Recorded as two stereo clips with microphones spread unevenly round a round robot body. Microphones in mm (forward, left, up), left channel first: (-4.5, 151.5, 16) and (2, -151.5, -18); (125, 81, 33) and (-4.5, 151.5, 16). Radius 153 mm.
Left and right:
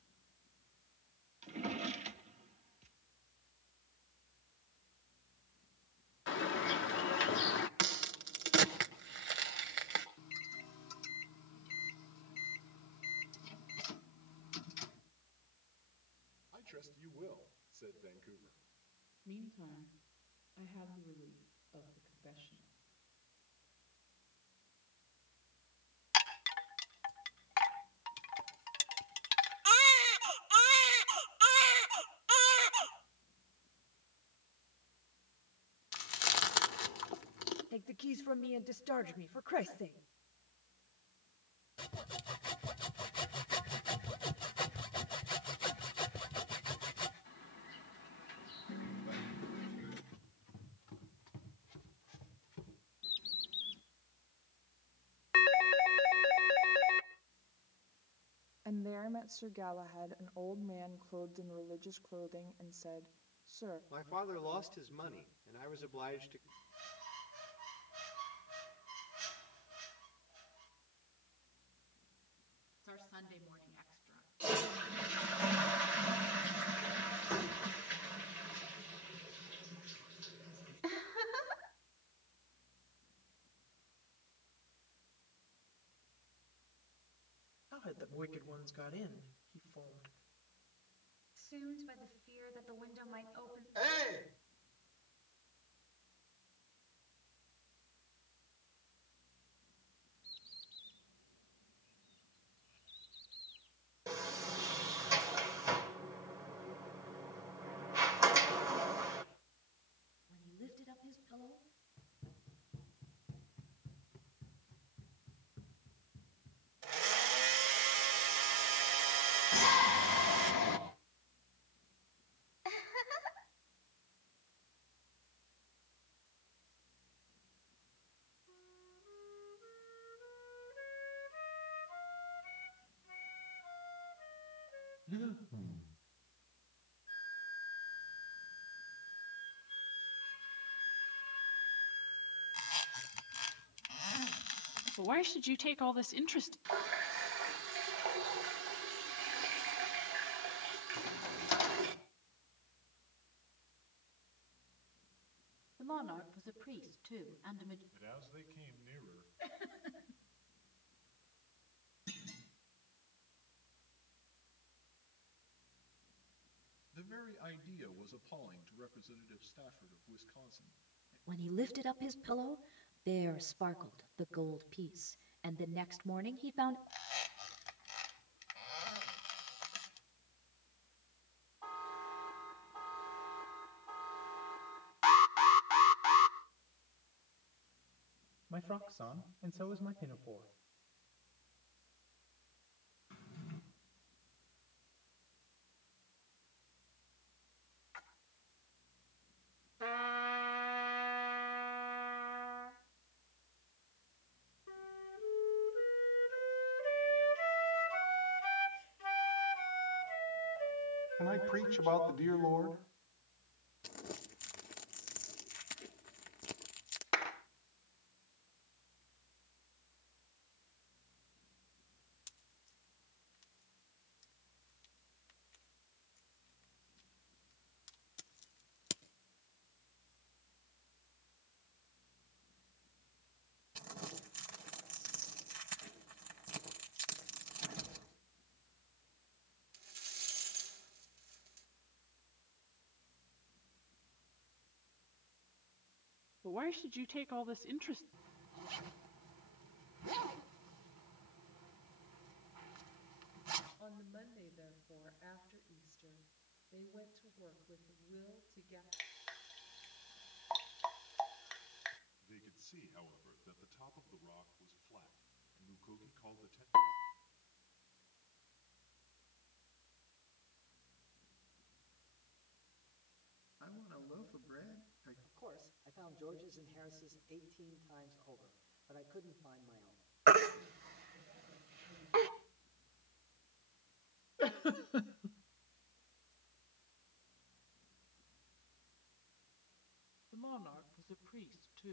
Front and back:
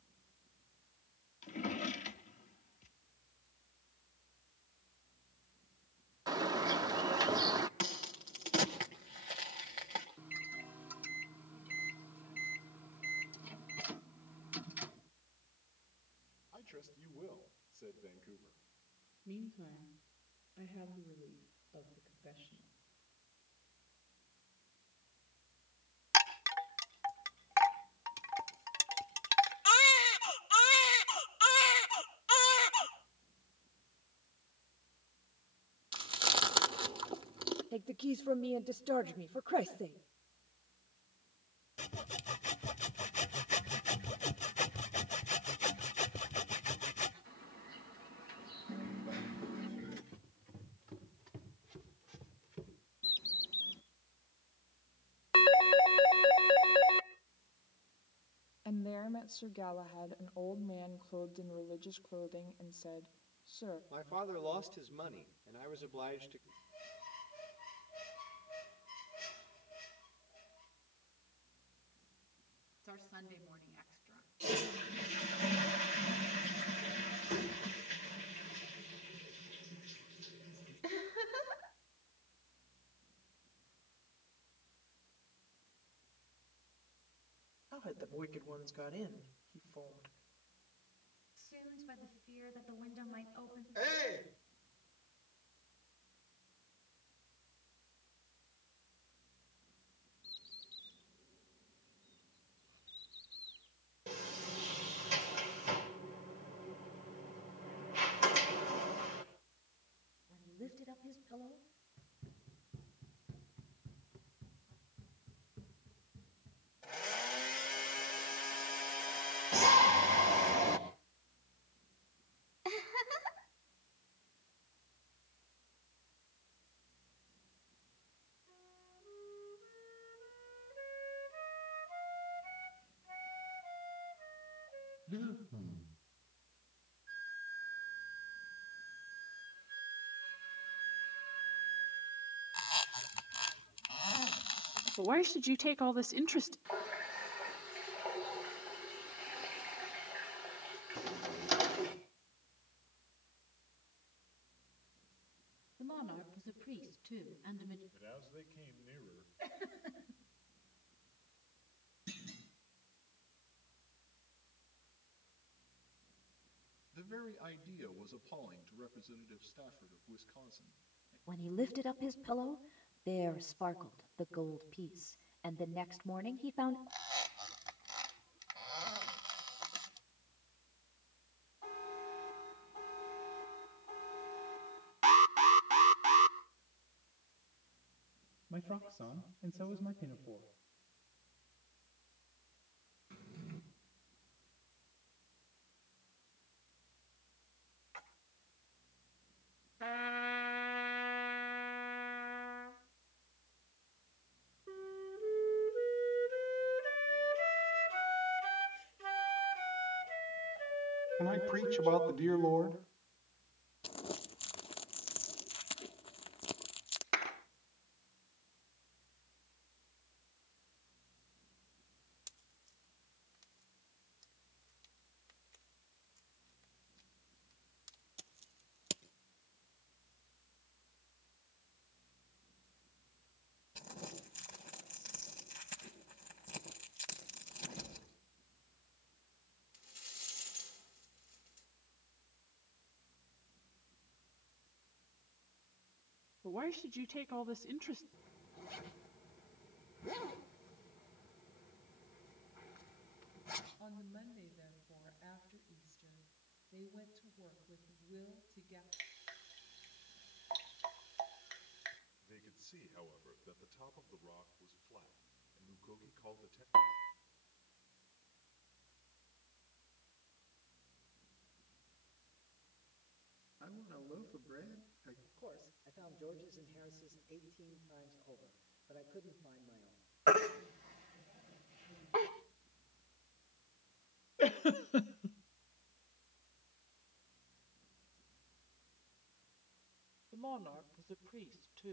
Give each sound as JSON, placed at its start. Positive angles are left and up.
{"t": 1.4, "sound": "a drawer", "azimuth_deg": -40, "distance_m": 0.6}
{"t": 6.3, "sound": "a bird", "azimuth_deg": 125, "distance_m": 0.7}
{"t": 7.8, "sound": "a crack", "azimuth_deg": -145, "distance_m": 1.1}
{"t": 10.2, "sound": "a microwave", "azimuth_deg": 85, "distance_m": 0.6}
{"t": 16.5, "sound": "a man speaking", "azimuth_deg": -140, "distance_m": 1.9}
{"t": 19.2, "sound": "a woman speaking", "azimuth_deg": 170, "distance_m": 9.0}
{"t": 26.1, "sound": "a chime", "azimuth_deg": 85, "distance_m": 1.5}
{"t": 29.6, "sound": "a baby crying", "azimuth_deg": -50, "distance_m": 0.6}
{"t": 35.9, "sound": "chewing", "azimuth_deg": 100, "distance_m": 1.2}
{"t": 37.7, "sound": "a woman speaking", "azimuth_deg": 110, "distance_m": 1.1}
{"t": 41.8, "sound": "sawing", "azimuth_deg": 15, "distance_m": 0.8}
{"t": 47.2, "sound": "a bird", "azimuth_deg": 150, "distance_m": 3.5}
{"t": 48.7, "sound": "a dropped coin", "azimuth_deg": 150, "distance_m": 4.0}
{"t": 50.1, "sound": "running footsteps", "azimuth_deg": 135, "distance_m": 4.5}
{"t": 53.0, "sound": "a bird", "azimuth_deg": 45, "distance_m": 0.6}
{"t": 55.3, "sound": "a phone ringing", "azimuth_deg": 30, "distance_m": 0.5}
{"t": 58.6, "sound": "a woman speaking", "azimuth_deg": -40, "distance_m": 0.7}
{"t": 63.9, "sound": "a man speaking", "azimuth_deg": 155, "distance_m": 1.9}
{"t": 66.5, "sound": "a squeak", "azimuth_deg": -140, "distance_m": 2.5}
{"t": 72.8, "sound": "a woman speaking", "azimuth_deg": 145, "distance_m": 6.5}
{"t": 74.4, "sound": "a toilet flushing", "azimuth_deg": -170, "distance_m": 2.0}
{"t": 80.8, "sound": "a giggle", "azimuth_deg": -175, "distance_m": 6.0}
{"t": 87.7, "sound": "a woman speaking", "azimuth_deg": 145, "distance_m": 4.0}
{"t": 91.4, "sound": "a woman speaking", "azimuth_deg": -160, "distance_m": 5.0}
{"t": 93.8, "sound": "a shout", "azimuth_deg": -160, "distance_m": 3.5}
{"t": 100.2, "sound": "a bird", "azimuth_deg": 90, "distance_m": 6.0}
{"t": 104.1, "sound": "a sliding door", "azimuth_deg": -165, "distance_m": 1.4}
{"t": 110.3, "sound": "a woman speaking", "azimuth_deg": 145, "distance_m": 7.5}
{"t": 112.0, "sound": "running footsteps", "azimuth_deg": 170, "distance_m": 2.5}
{"t": 116.8, "sound": "a blender", "azimuth_deg": -115, "distance_m": 0.9}
{"t": 119.5, "sound": "a shout", "azimuth_deg": 125, "distance_m": 2.5}
{"t": 122.7, "sound": "a giggle", "azimuth_deg": 105, "distance_m": 3.5}
{"t": 128.5, "sound": "a flute", "azimuth_deg": 140, "distance_m": 3.5}
{"t": 135.1, "sound": "breathing", "azimuth_deg": 160, "distance_m": 5.5}
{"t": 137.1, "sound": "a flute", "azimuth_deg": 165, "distance_m": 3.0}
{"t": 142.5, "sound": "a squeak", "azimuth_deg": 25, "distance_m": 0.9}
{"t": 145.0, "sound": "a woman speaking", "azimuth_deg": 85, "distance_m": 1.0}
{"t": 146.7, "sound": "a running tap", "azimuth_deg": -130, "distance_m": 0.7}
{"t": 150.9, "sound": "a crack", "azimuth_deg": 115, "distance_m": 6.0}
{"t": 155.8, "sound": "a woman speaking", "azimuth_deg": -175, "distance_m": 4.5}
{"t": 157.9, "sound": "a man speaking", "azimuth_deg": -140, "distance_m": 2.5}
{"t": 159.4, "sound": "a giggle", "azimuth_deg": 140, "distance_m": 4.5}
{"t": 162.1, "sound": "a clunk", "azimuth_deg": 175, "distance_m": 5.0}
{"t": 166.9, "sound": "a man speaking", "azimuth_deg": 150, "distance_m": 3.0}
{"t": 171.3, "sound": "a woman speaking", "azimuth_deg": -110, "distance_m": 1.1}
{"t": 176.9, "sound": "a squeak", "azimuth_deg": 90, "distance_m": 1.4}
{"t": 181.6, "sound": "a buzzer", "azimuth_deg": -175, "distance_m": 8.0}
{"t": 185.0, "sound": "an alarm", "azimuth_deg": 120, "distance_m": 0.9}
{"t": 188.5, "sound": "a man speaking", "azimuth_deg": -160, "distance_m": 2.0}
{"t": 193.1, "sound": "a drawer", "azimuth_deg": 145, "distance_m": 2.5}
{"t": 197.9, "sound": "a splash", "azimuth_deg": 110, "distance_m": 1.7}
{"t": 199.8, "sound": "a trumpet", "azimuth_deg": -165, "distance_m": 3.0}
{"t": 204.7, "sound": "a flute", "azimuth_deg": 115, "distance_m": 6.0}
{"t": 211.2, "sound": "a man speaking", "azimuth_deg": 105, "distance_m": 3.5}
{"t": 213.8, "sound": "crumpling", "azimuth_deg": 25, "distance_m": 0.6}
{"t": 217.1, "sound": "a clap", "azimuth_deg": 165, "distance_m": 5.5}
{"t": 222.3, "sound": "a pop", "azimuth_deg": 95, "distance_m": 1.9}
{"t": 228.2, "sound": "scissors", "azimuth_deg": 140, "distance_m": 0.5}
{"t": 233.8, "sound": "crumpling", "azimuth_deg": -150, "distance_m": 3.5}
{"t": 239.7, "sound": "a rattle", "azimuth_deg": -130, "distance_m": 1.8}
{"t": 246.4, "sound": "a woman speaking", "azimuth_deg": -160, "distance_m": 0.7}
{"t": 248.1, "sound": "a zipper", "azimuth_deg": -125, "distance_m": 1.8}
{"t": 253.8, "sound": "a woman speaking", "azimuth_deg": 175, "distance_m": 8.0}
{"t": 258.9, "sound": "dripping", "azimuth_deg": 175, "distance_m": 0.6}
{"t": 262.2, "sound": "a man speaking", "azimuth_deg": 160, "distance_m": 4.5}
{"t": 266.7, "sound": "a piano", "azimuth_deg": 165, "distance_m": 0.5}
{"t": 273.6, "sound": "a man speaking", "azimuth_deg": 135, "distance_m": 5.0}
{"t": 275.2, "sound": "a man speaking", "azimuth_deg": -165, "distance_m": 3.5}
{"t": 280.3, "sound": "a baby crying", "azimuth_deg": -150, "distance_m": 1.1}
{"t": 284.4, "sound": "a giggle", "azimuth_deg": 15, "distance_m": 0.6}
{"t": 290.3, "sound": "a woman speaking", "azimuth_deg": 125, "distance_m": 2.5}